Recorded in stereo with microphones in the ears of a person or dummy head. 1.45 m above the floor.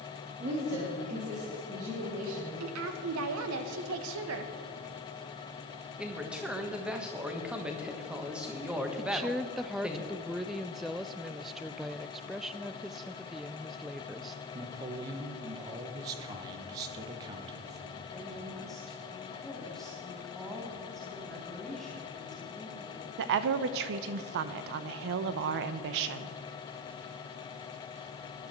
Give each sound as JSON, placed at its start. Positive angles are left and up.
{"t": 0.4, "sound": "a woman speaking", "side_deg": -45, "distance_m": 2.0}
{"t": 2.6, "sound": "a woman speaking", "side_deg": -75, "distance_m": 1.2}
{"t": 6.0, "sound": "a man speaking", "side_deg": -10, "distance_m": 1.3}
{"t": 9.0, "sound": "a woman speaking", "side_deg": 0, "distance_m": 0.5}
{"t": 14.5, "sound": "a man speaking", "side_deg": -25, "distance_m": 1.3}
{"t": 18.1, "sound": "a woman speaking", "side_deg": 0, "distance_m": 3.0}
{"t": 23.2, "sound": "a woman speaking", "side_deg": -65, "distance_m": 0.8}